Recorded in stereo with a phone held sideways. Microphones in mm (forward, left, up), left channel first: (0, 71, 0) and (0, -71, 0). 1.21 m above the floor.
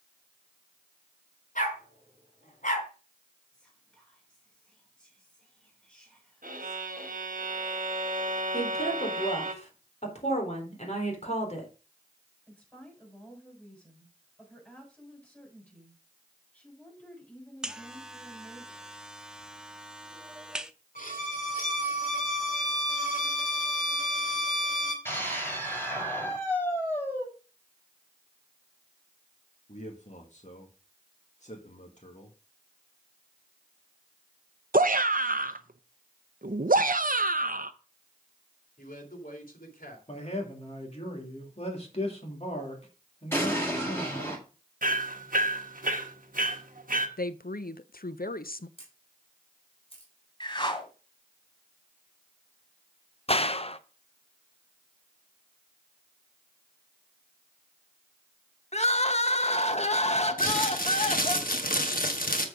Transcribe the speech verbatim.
He'd put up a bluff, a poor one, and I had called it. In spite of all her reason, of her absolute certainty, she wondered even against her nature. We have thought so, said the mud turtle. Hoo-yah! Hoo-yah! He led the way to the cap. By heaven, I adjure you, let us disembark and let They breathe through very small...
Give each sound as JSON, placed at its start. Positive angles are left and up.
{"t": 1.6, "sound": "a dog barking", "side_deg": 60, "distance_m": 5.5}
{"t": 3.5, "sound": "whispering", "side_deg": 5, "distance_m": 2.0}
{"t": 6.4, "sound": "a violin", "side_deg": -70, "distance_m": 1.3}
{"t": 8.5, "sound": "a woman speaking", "side_deg": 50, "distance_m": 3.5}
{"t": 12.5, "sound": "a woman speaking", "side_deg": 10, "distance_m": 6.5}
{"t": 17.6, "sound": "a buzzer", "side_deg": -5, "distance_m": 0.7}
{"t": 20.9, "sound": "a violin", "side_deg": 65, "distance_m": 2.0}
{"t": 25.1, "sound": "a scream", "side_deg": 15, "distance_m": 7.0}
{"t": 29.7, "sound": "a man speaking", "side_deg": 55, "distance_m": 1.9}
{"t": 34.7, "sound": "a shout", "side_deg": -70, "distance_m": 0.6}
{"t": 38.8, "sound": "a man speaking", "side_deg": 75, "distance_m": 3.5}
{"t": 40.1, "sound": "a man speaking", "side_deg": 45, "distance_m": 3.0}
{"t": 43.3, "sound": "an explosion", "side_deg": 15, "distance_m": 6.5}
{"t": 44.8, "sound": "hammering", "side_deg": -70, "distance_m": 1.2}
{"t": 47.2, "sound": "a woman speaking", "side_deg": 90, "distance_m": 0.5}
{"t": 48.8, "sound": "a camera shutter", "side_deg": 40, "distance_m": 3.5}
{"t": 50.4, "sound": "a whoosh", "side_deg": 35, "distance_m": 1.4}
{"t": 53.3, "sound": "a gunshot", "side_deg": 45, "distance_m": 0.6}
{"t": 58.7, "sound": "crying", "side_deg": 50, "distance_m": 0.9}
{"t": 60.4, "sound": "crumpling", "side_deg": 80, "distance_m": 1.5}